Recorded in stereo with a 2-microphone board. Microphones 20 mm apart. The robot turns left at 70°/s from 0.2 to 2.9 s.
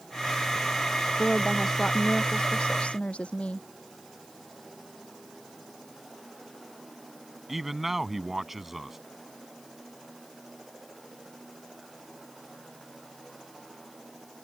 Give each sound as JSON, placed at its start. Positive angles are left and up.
{"t": 1.2, "sound": "a woman speaking", "azimuth_deg": -155}
{"t": 7.5, "sound": "a man speaking", "side_deg": -10}